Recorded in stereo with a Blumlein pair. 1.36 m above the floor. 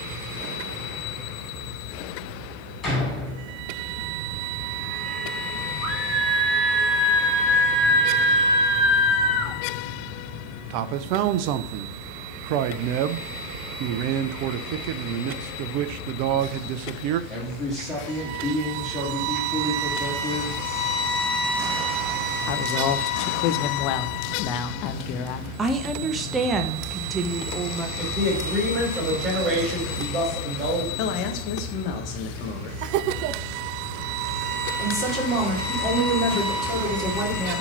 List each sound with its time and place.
2.8 s a door slam: 15° left, 4 m
5.8 s a scream: 20° right, 4.5 m
10.7 s a man speaking: 45° right, 0.6 m
17.3 s a man speaking: 5° left, 3.5 m
22.5 s a woman speaking: 40° left, 0.9 m
25.6 s a woman speaking: 15° right, 1.1 m
28.0 s a man speaking: 25° right, 4.5 m
31.0 s a man speaking: 40° left, 1.5 m
32.8 s laughter: 45° right, 0.6 m
34.8 s a woman speaking: 10° right, 4 m